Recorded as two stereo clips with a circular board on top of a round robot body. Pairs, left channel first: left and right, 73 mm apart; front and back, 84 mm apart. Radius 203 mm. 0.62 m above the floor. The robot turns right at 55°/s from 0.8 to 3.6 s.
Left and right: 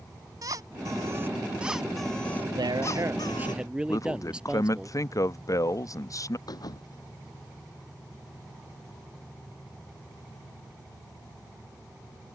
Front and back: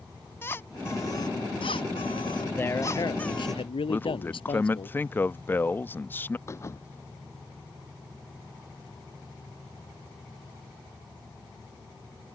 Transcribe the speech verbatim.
There, apparently, she had really Little done did Clement think of bells and snow.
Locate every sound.
0.4 s a squeak: 60° right; by 3.5 s 90° left
2.5 s a man speaking: 70° right; by 4.9 s 10° right
3.9 s a man speaking: 65° left
6.5 s a thud: 60° left